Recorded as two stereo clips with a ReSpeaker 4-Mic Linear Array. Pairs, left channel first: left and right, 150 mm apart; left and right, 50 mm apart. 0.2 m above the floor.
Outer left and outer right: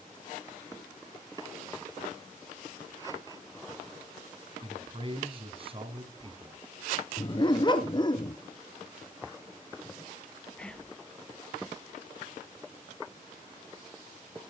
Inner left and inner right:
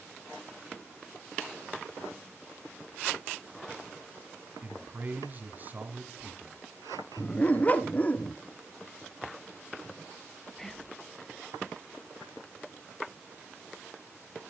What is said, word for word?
Praise is solid food.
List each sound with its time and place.
4.6 s a man speaking: 35° right (ahead or behind), 2.0 m
7.2 s a dog barking: 30° left (ahead or behind), 0.7 m
10.6 s whispering: 5° left (ahead or behind), 1.9 m